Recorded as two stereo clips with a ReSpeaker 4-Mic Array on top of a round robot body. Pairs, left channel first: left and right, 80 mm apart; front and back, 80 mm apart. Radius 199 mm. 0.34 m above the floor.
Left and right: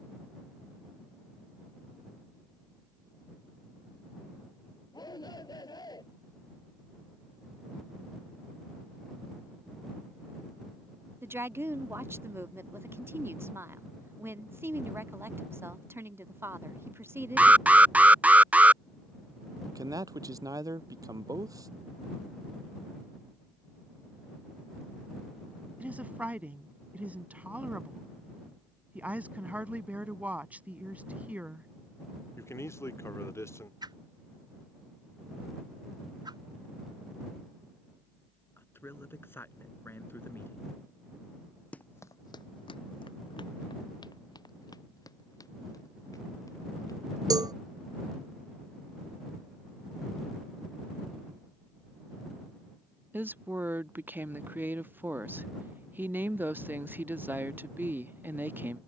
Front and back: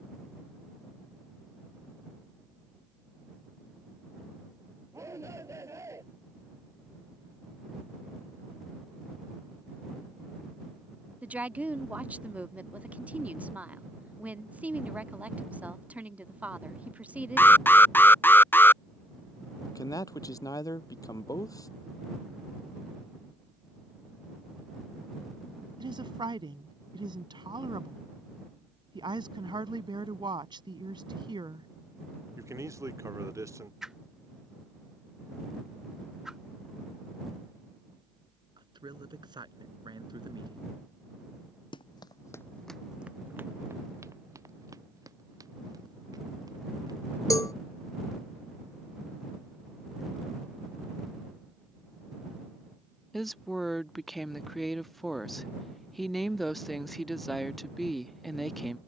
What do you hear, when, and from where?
4.9 s a shout: 125° left
11.2 s a woman speaking: 120° right
17.4 s an alarm: 35° right
19.6 s a man speaking: 45° right
25.8 s a woman speaking: 160° right
32.4 s a man speaking: 140° left
33.8 s a whoosh: 100° right
38.6 s a man speaking: 150° left
41.7 s running footsteps: 15° left; by 47.0 s 140° left
47.3 s a cowbell: 50° right
53.1 s a woman speaking: 85° right